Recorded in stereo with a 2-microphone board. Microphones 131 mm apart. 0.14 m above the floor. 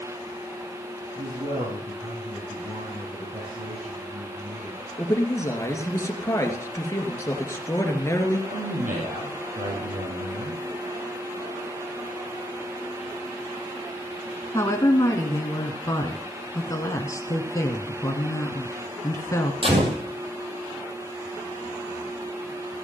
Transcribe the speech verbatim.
Opening his eyes, he was surprised to feel himself extraordinarily hungry. However mighty they were at bottom, at the last they failed before the mountain and fell.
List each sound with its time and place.
1.1 s a man speaking: 40° right (ahead or behind), 5.5 m
5.0 s a man speaking: 20° left (ahead or behind), 2 m
8.5 s a man speaking: 75° right (ahead or behind), 5.5 m
14.5 s a woman speaking: 25° left (ahead or behind), 1.2 m
19.6 s a gunshot: 40° right (ahead or behind), 2 m